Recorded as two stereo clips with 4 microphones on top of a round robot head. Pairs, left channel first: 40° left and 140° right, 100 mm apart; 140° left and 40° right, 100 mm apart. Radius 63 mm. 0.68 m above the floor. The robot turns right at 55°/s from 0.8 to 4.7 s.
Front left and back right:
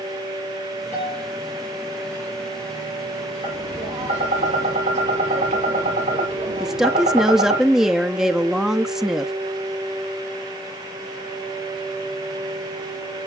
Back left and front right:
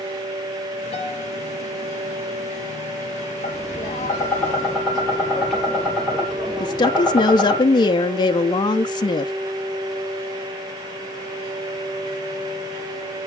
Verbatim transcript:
He stuck his nose up in the air and gave a long sniff.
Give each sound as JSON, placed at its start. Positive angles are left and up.
{"t": 0.9, "sound": "a piano", "azimuth_deg": 110, "distance_m": 7.0}
{"t": 3.4, "sound": "tapping", "azimuth_deg": 165, "distance_m": 4.0}
{"t": 6.6, "sound": "a woman speaking", "azimuth_deg": 135, "distance_m": 0.7}